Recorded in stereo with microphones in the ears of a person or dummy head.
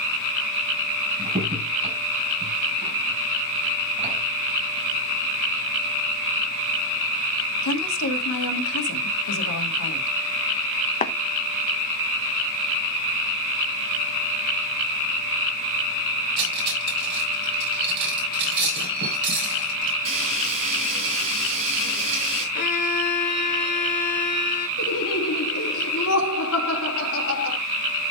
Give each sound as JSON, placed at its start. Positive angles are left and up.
{"t": 1.2, "sound": "a crack", "side_deg": -35, "distance_m": 5.0}
{"t": 7.6, "sound": "a woman speaking", "side_deg": 85, "distance_m": 2.5}
{"t": 11.0, "sound": "tapping", "side_deg": 30, "distance_m": 0.8}
{"t": 16.4, "sound": "cutlery clinking", "side_deg": -50, "distance_m": 3.5}
{"t": 20.1, "sound": "frying", "side_deg": -35, "distance_m": 5.5}
{"t": 22.6, "sound": "a violin", "side_deg": 50, "distance_m": 0.7}
{"t": 24.8, "sound": "laughter", "side_deg": 75, "distance_m": 2.5}